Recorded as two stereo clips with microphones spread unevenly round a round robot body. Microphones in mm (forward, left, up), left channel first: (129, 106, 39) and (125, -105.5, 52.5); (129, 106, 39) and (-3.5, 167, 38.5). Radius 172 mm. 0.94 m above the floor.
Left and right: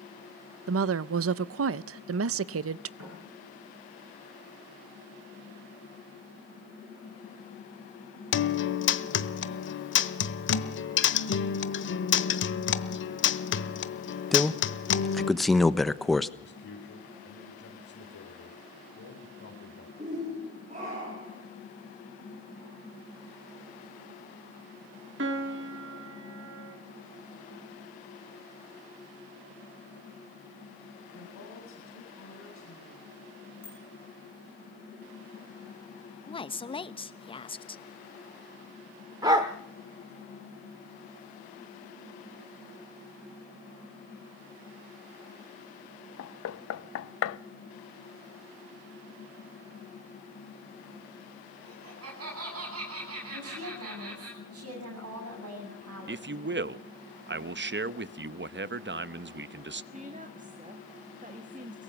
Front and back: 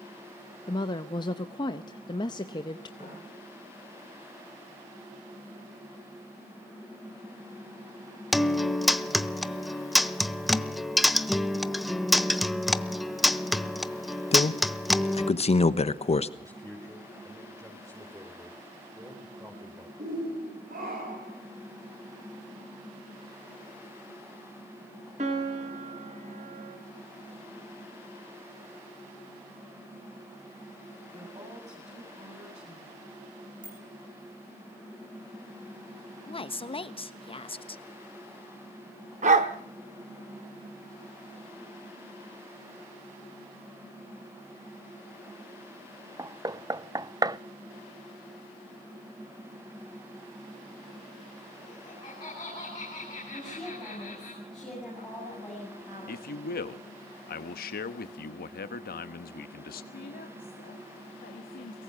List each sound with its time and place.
0.7 s a woman speaking: 95° right, 0.5 m
3.0 s knocking: 130° right, 9.5 m
8.3 s a guitar: 65° left, 1.1 m
14.3 s a man speaking: 5° left, 1.3 m
16.4 s a man speaking: 90° left, 4 m
20.0 s a shout: 160° right, 3.5 m
25.2 s a piano: 140° right, 1.7 m
31.1 s a woman speaking: 115° left, 8 m
33.6 s a bicycle bell: 130° left, 8 m
36.3 s a woman speaking: 25° left, 1.3 m
39.2 s a dog barking: 165° right, 0.7 m
46.2 s knocking: 85° left, 0.6 m
51.6 s laughter: 100° right, 9 m
53.3 s a woman speaking: 115° right, 9 m
56.1 s a man speaking: 55° right, 0.9 m
59.9 s a woman speaking: 35° right, 1.9 m